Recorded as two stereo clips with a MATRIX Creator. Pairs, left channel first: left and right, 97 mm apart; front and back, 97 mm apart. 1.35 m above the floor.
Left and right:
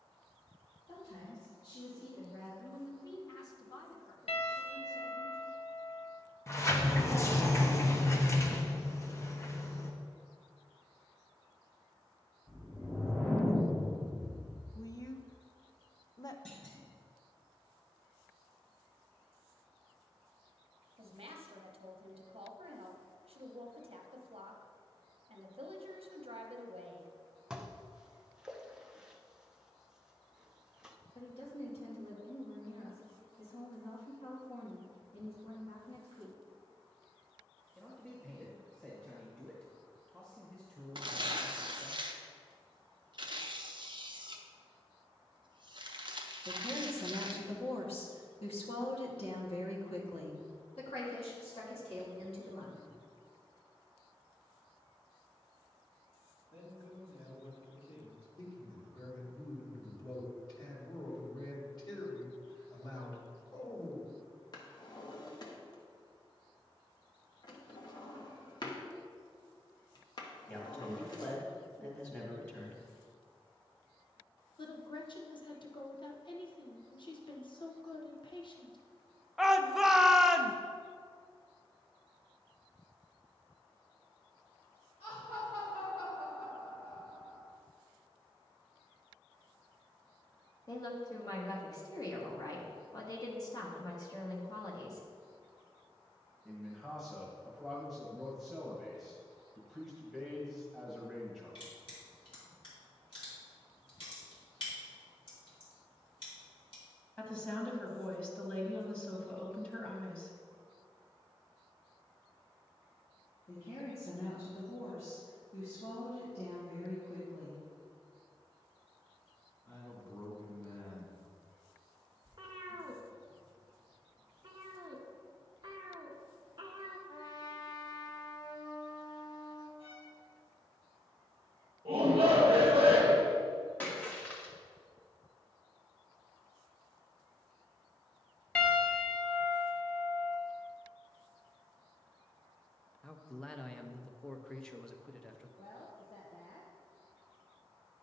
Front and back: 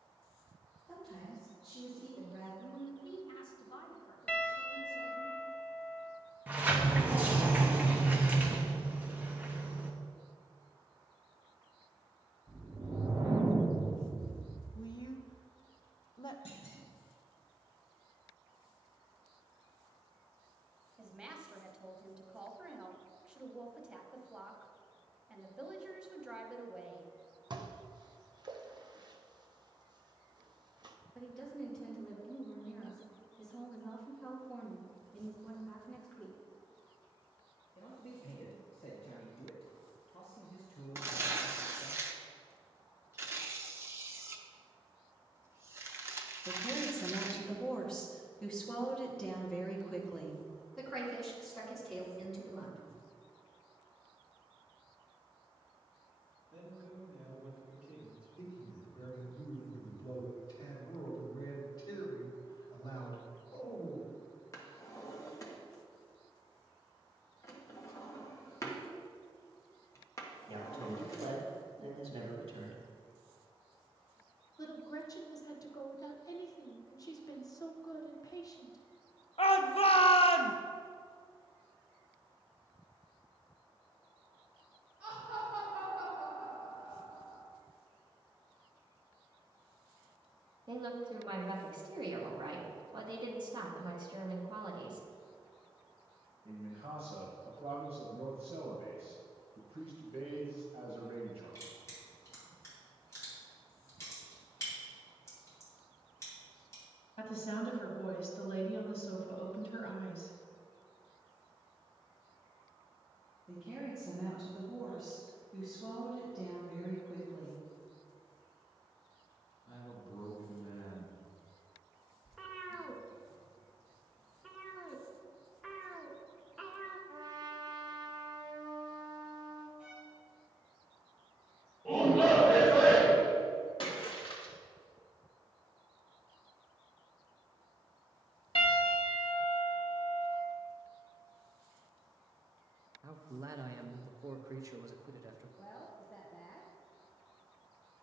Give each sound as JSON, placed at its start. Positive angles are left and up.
{"t": 0.9, "sound": "a woman speaking", "azimuth_deg": 85, "distance_m": 1.8}
{"t": 2.6, "sound": "a woman speaking", "azimuth_deg": 40, "distance_m": 1.2}
{"t": 4.3, "sound": "a piano", "azimuth_deg": 75, "distance_m": 0.6}
{"t": 6.5, "sound": "a sliding door", "azimuth_deg": 120, "distance_m": 0.7}
{"t": 12.5, "sound": "a whoosh", "azimuth_deg": 160, "distance_m": 1.1}
{"t": 14.8, "sound": "a woman speaking", "azimuth_deg": 40, "distance_m": 0.6}
{"t": 16.4, "sound": "a clunk", "azimuth_deg": 10, "distance_m": 1.5}
{"t": 21.0, "sound": "a woman speaking", "azimuth_deg": -100, "distance_m": 0.9}
{"t": 27.5, "sound": "dishes clattering", "azimuth_deg": -170, "distance_m": 0.5}
{"t": 31.1, "sound": "a woman speaking", "azimuth_deg": 85, "distance_m": 2.0}
{"t": 37.8, "sound": "a man speaking", "azimuth_deg": 10, "distance_m": 1.3}
{"t": 41.0, "sound": "tearing paper", "azimuth_deg": -120, "distance_m": 0.6}
{"t": 46.5, "sound": "a woman speaking", "azimuth_deg": 80, "distance_m": 1.4}
{"t": 50.8, "sound": "a woman speaking", "azimuth_deg": 90, "distance_m": 2.5}
{"t": 56.5, "sound": "a man speaking", "azimuth_deg": 100, "distance_m": 2.5}
{"t": 58.4, "sound": "a man speaking", "azimuth_deg": 45, "distance_m": 2.5}
{"t": 64.5, "sound": "a drawer", "azimuth_deg": 55, "distance_m": 1.0}
{"t": 70.5, "sound": "a man speaking", "azimuth_deg": 160, "distance_m": 2.0}
{"t": 74.6, "sound": "a woman speaking", "azimuth_deg": 55, "distance_m": 0.7}
{"t": 79.4, "sound": "a shout", "azimuth_deg": -5, "distance_m": 0.6}
{"t": 85.0, "sound": "laughter", "azimuth_deg": 105, "distance_m": 2.0}
{"t": 90.7, "sound": "a woman speaking", "azimuth_deg": 140, "distance_m": 1.3}
{"t": 96.5, "sound": "a man speaking", "azimuth_deg": 180, "distance_m": 1.2}
{"t": 101.5, "sound": "crushing", "azimuth_deg": 60, "distance_m": 2.5}
{"t": 107.2, "sound": "a woman speaking", "azimuth_deg": 20, "distance_m": 1.7}
{"t": 113.5, "sound": "a woman speaking", "azimuth_deg": 95, "distance_m": 1.7}
{"t": 119.7, "sound": "a man speaking", "azimuth_deg": 30, "distance_m": 2.5}
{"t": 122.2, "sound": "a cat meowing", "azimuth_deg": -90, "distance_m": 0.8}
{"t": 127.1, "sound": "a trumpet", "azimuth_deg": 130, "distance_m": 0.6}
{"t": 129.8, "sound": "a violin", "azimuth_deg": 100, "distance_m": 1.5}
{"t": 131.8, "sound": "a shout", "azimuth_deg": -75, "distance_m": 1.2}
{"t": 133.8, "sound": "a splash", "azimuth_deg": 20, "distance_m": 1.1}
{"t": 138.6, "sound": "a piano", "azimuth_deg": 15, "distance_m": 1.1}
{"t": 143.0, "sound": "a man speaking", "azimuth_deg": 165, "distance_m": 0.5}
{"t": 145.6, "sound": "a woman speaking", "azimuth_deg": 75, "distance_m": 0.8}